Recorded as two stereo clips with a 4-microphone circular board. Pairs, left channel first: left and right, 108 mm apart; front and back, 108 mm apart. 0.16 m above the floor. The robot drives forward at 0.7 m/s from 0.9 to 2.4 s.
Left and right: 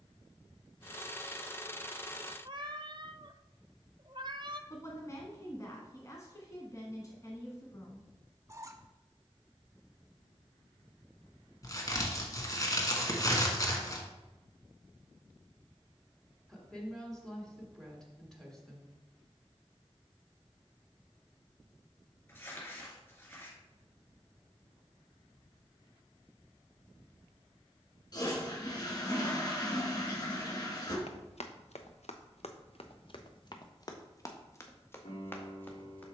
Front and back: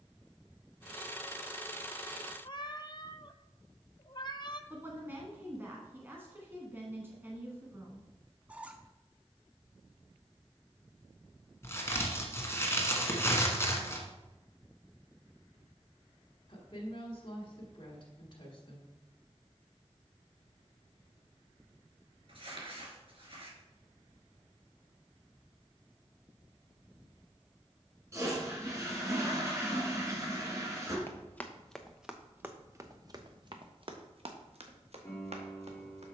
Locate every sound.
2.5 s a cat meowing: 45° right, 0.5 m
4.7 s a woman speaking: 125° left, 1.3 m
8.5 s a squeak: 115° right, 0.6 m
11.6 s a crack: 55° left, 1.5 m
16.5 s a woman speaking: 5° left, 1.9 m
22.3 s crumpling: 155° left, 2.5 m
28.1 s a toilet flushing: 130° left, 2 m
31.1 s running footsteps: 70° left, 1.2 m; by 36.0 s 165° left, 2 m
35.0 s a piano: 70° left, 3 m